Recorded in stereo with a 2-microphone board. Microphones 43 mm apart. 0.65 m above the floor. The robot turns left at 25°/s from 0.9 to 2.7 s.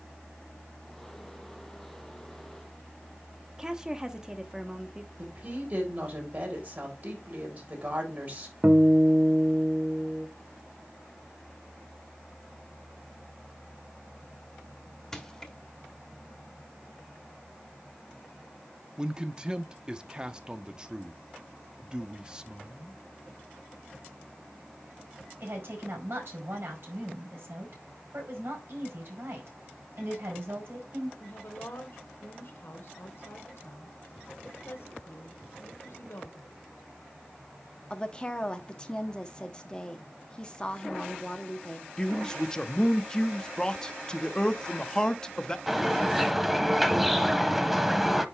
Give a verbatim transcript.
Cashier hesitated for a moment. Be- the pea did not embed itself deeply into the gardener's... When contempt is cast on the truth, do we smile? It had taken up much of one afternoon, this note, for it was not easy to write, and it had resulted in... We have a large fringed house outside the town, with pleasant views immediately below. A vaquero at the tiendas said today he saw him on Guadalupe. Hues which are moon hues brought to the earth in the heart of that...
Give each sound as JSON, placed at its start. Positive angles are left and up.
{"t": 3.6, "sound": "a woman speaking", "side_deg": -20, "distance_m": 0.9}
{"t": 5.2, "sound": "a woman speaking", "side_deg": -40, "distance_m": 3.5}
{"t": 8.6, "sound": "a guitar", "side_deg": -30, "distance_m": 0.7}
{"t": 15.1, "sound": "crushing", "side_deg": 10, "distance_m": 1.6}
{"t": 19.0, "sound": "a man speaking", "side_deg": -20, "distance_m": 0.7}
{"t": 25.4, "sound": "a woman speaking", "side_deg": -65, "distance_m": 4.5}
{"t": 31.2, "sound": "a woman speaking", "side_deg": 60, "distance_m": 2.0}
{"t": 37.9, "sound": "a woman speaking", "side_deg": 20, "distance_m": 1.0}
{"t": 42.0, "sound": "a man speaking", "side_deg": 15, "distance_m": 0.5}
{"t": 45.7, "sound": "a bird", "side_deg": -5, "distance_m": 0.7}